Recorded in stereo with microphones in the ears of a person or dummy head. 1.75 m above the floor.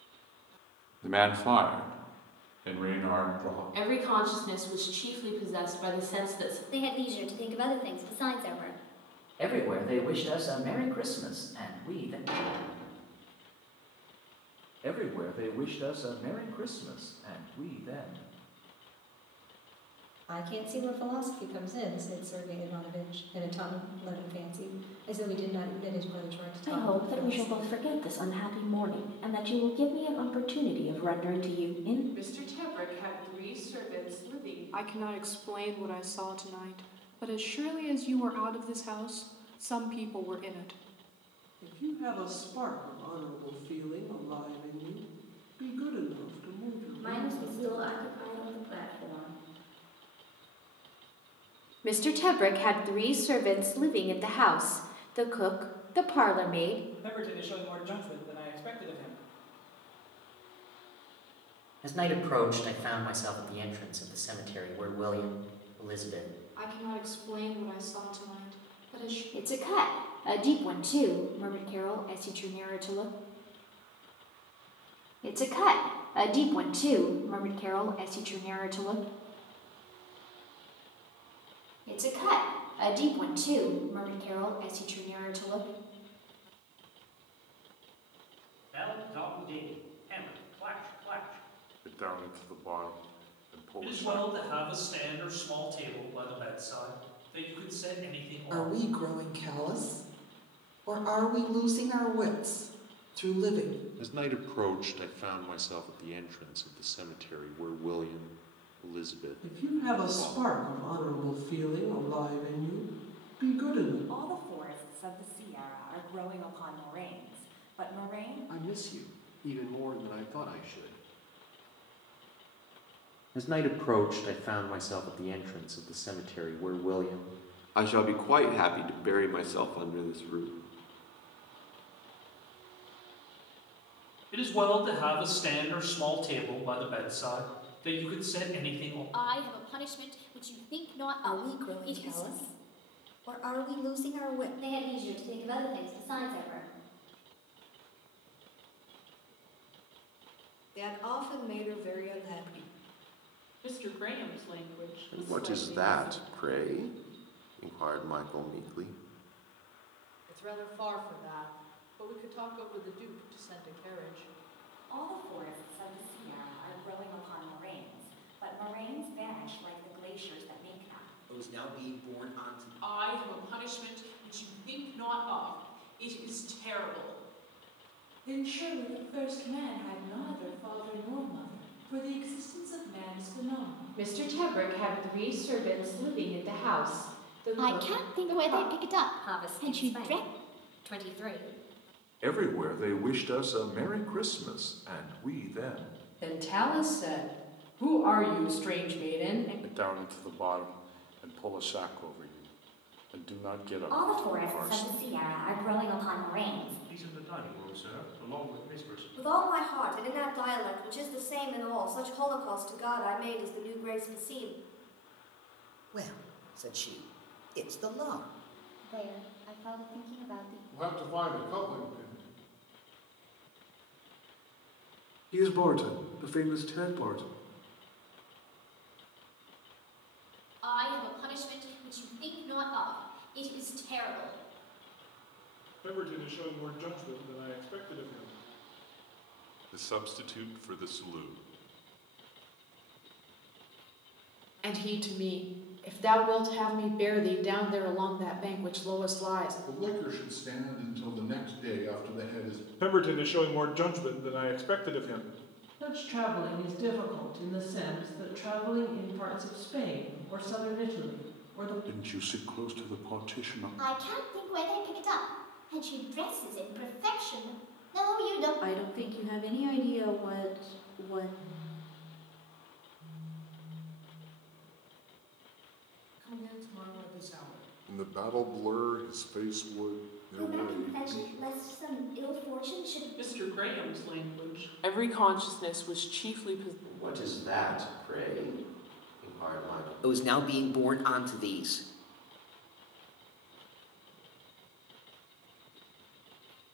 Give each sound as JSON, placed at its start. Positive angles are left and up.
{"t": 1.0, "sound": "a man speaking", "side_deg": 0, "distance_m": 0.7}
{"t": 3.7, "sound": "a woman speaking", "side_deg": -45, "distance_m": 3.5}
{"t": 6.7, "sound": "a woman speaking", "side_deg": 45, "distance_m": 1.5}
{"t": 9.4, "sound": "a man speaking", "side_deg": 0, "distance_m": 1.6}
{"t": 12.3, "sound": "dishes clattering", "side_deg": -50, "distance_m": 2.0}
{"t": 14.8, "sound": "a man speaking", "side_deg": -15, "distance_m": 0.9}
{"t": 20.3, "sound": "a woman speaking", "side_deg": -35, "distance_m": 2.5}
{"t": 26.7, "sound": "a woman speaking", "side_deg": 35, "distance_m": 0.8}
{"t": 32.1, "sound": "a woman speaking", "side_deg": -80, "distance_m": 3.5}
{"t": 34.7, "sound": "a woman speaking", "side_deg": -5, "distance_m": 0.7}
{"t": 41.6, "sound": "a woman speaking", "side_deg": -45, "distance_m": 0.9}
{"t": 47.0, "sound": "a woman speaking", "side_deg": -70, "distance_m": 3.5}
{"t": 51.8, "sound": "a woman speaking", "side_deg": 15, "distance_m": 0.9}
{"t": 57.0, "sound": "a man speaking", "side_deg": 20, "distance_m": 1.4}
{"t": 61.8, "sound": "a man speaking", "side_deg": -15, "distance_m": 2.0}
{"t": 66.5, "sound": "a woman speaking", "side_deg": -55, "distance_m": 3.5}
{"t": 69.3, "sound": "a woman speaking", "side_deg": 25, "distance_m": 0.8}
{"t": 75.2, "sound": "a woman speaking", "side_deg": 10, "distance_m": 0.7}
{"t": 81.9, "sound": "a woman speaking", "side_deg": -70, "distance_m": 2.5}
{"t": 88.7, "sound": "a man speaking", "side_deg": -80, "distance_m": 2.5}
{"t": 91.8, "sound": "a man speaking", "side_deg": -20, "distance_m": 0.6}
{"t": 93.8, "sound": "a man speaking", "side_deg": -85, "distance_m": 2.0}
{"t": 98.5, "sound": "a woman speaking", "side_deg": -25, "distance_m": 1.6}
{"t": 104.0, "sound": "a man speaking", "side_deg": -40, "distance_m": 0.6}
{"t": 109.4, "sound": "a woman speaking", "side_deg": -25, "distance_m": 2.5}
{"t": 114.1, "sound": "a woman speaking", "side_deg": -60, "distance_m": 1.1}
{"t": 118.5, "sound": "a man speaking", "side_deg": 60, "distance_m": 0.7}
{"t": 123.3, "sound": "a man speaking", "side_deg": 15, "distance_m": 0.5}
{"t": 127.8, "sound": "a man speaking", "side_deg": 60, "distance_m": 0.7}
{"t": 134.3, "sound": "a man speaking", "side_deg": 10, "distance_m": 2.5}
{"t": 139.1, "sound": "a woman speaking", "side_deg": 20, "distance_m": 0.9}
{"t": 141.2, "sound": "a woman speaking", "side_deg": 30, "distance_m": 1.0}
{"t": 144.6, "sound": "a woman speaking", "side_deg": -70, "distance_m": 2.0}
{"t": 150.8, "sound": "a woman speaking", "side_deg": 35, "distance_m": 1.6}
{"t": 153.6, "sound": "a woman speaking", "side_deg": 35, "distance_m": 1.4}
{"t": 155.1, "sound": "a man speaking", "side_deg": -70, "distance_m": 0.6}
{"t": 160.3, "sound": "a woman speaking", "side_deg": -50, "distance_m": 1.6}
{"t": 164.9, "sound": "a woman speaking", "side_deg": -80, "distance_m": 3.0}
{"t": 171.3, "sound": "a man speaking", "side_deg": -80, "distance_m": 1.9}
{"t": 172.8, "sound": "a woman speaking", "side_deg": -85, "distance_m": 3.5}
{"t": 178.2, "sound": "a woman speaking", "side_deg": -65, "distance_m": 2.5}
{"t": 184.0, "sound": "a woman speaking", "side_deg": -55, "distance_m": 1.3}
{"t": 187.6, "sound": "a woman speaking", "side_deg": -35, "distance_m": 0.5}
{"t": 189.2, "sound": "a woman speaking", "side_deg": 0, "distance_m": 1.6}
{"t": 192.2, "sound": "a man speaking", "side_deg": -15, "distance_m": 1.0}
{"t": 196.2, "sound": "a woman speaking", "side_deg": 10, "distance_m": 2.0}
{"t": 199.6, "sound": "a man speaking", "side_deg": -35, "distance_m": 0.5}
{"t": 203.9, "sound": "a woman speaking", "side_deg": -75, "distance_m": 3.0}
{"t": 206.9, "sound": "a man speaking", "side_deg": -25, "distance_m": 2.5}
{"t": 209.2, "sound": "a woman speaking", "side_deg": 40, "distance_m": 2.0}
{"t": 215.9, "sound": "a man speaking", "side_deg": -75, "distance_m": 0.9}
{"t": 218.8, "sound": "a woman speaking", "side_deg": -20, "distance_m": 0.9}
{"t": 220.7, "sound": "a man speaking", "side_deg": -5, "distance_m": 2.0}
{"t": 225.3, "sound": "a man speaking", "side_deg": 65, "distance_m": 1.0}
{"t": 230.6, "sound": "a woman speaking", "side_deg": -65, "distance_m": 3.5}
{"t": 235.8, "sound": "a man speaking", "side_deg": 40, "distance_m": 1.2}
{"t": 239.7, "sound": "a man speaking", "side_deg": -80, "distance_m": 0.7}
{"t": 244.6, "sound": "a woman speaking", "side_deg": -5, "distance_m": 1.5}
{"t": 249.7, "sound": "a man speaking", "side_deg": -15, "distance_m": 2.0}
{"t": 252.8, "sound": "a man speaking", "side_deg": 30, "distance_m": 0.6}
{"t": 255.8, "sound": "a woman speaking", "side_deg": -35, "distance_m": 2.5}
{"t": 261.9, "sound": "a man speaking", "side_deg": -40, "distance_m": 0.8}
{"t": 263.8, "sound": "a woman speaking", "side_deg": -90, "distance_m": 2.5}
{"t": 268.6, "sound": "a woman speaking", "side_deg": 50, "distance_m": 1.1}
{"t": 271.4, "sound": "a phone buzzing", "side_deg": -60, "distance_m": 1.0}
{"t": 276.2, "sound": "a man speaking", "side_deg": -20, "distance_m": 2.5}
{"t": 277.9, "sound": "a man speaking", "side_deg": -45, "distance_m": 0.6}
{"t": 280.4, "sound": "a woman speaking", "side_deg": -60, "distance_m": 4.0}
{"t": 283.2, "sound": "a woman speaking", "side_deg": -55, "distance_m": 3.0}
{"t": 284.8, "sound": "a woman speaking", "side_deg": 25, "distance_m": 0.5}
{"t": 286.8, "sound": "a man speaking", "side_deg": -80, "distance_m": 3.5}
{"t": 290.0, "sound": "a man speaking", "side_deg": 80, "distance_m": 0.6}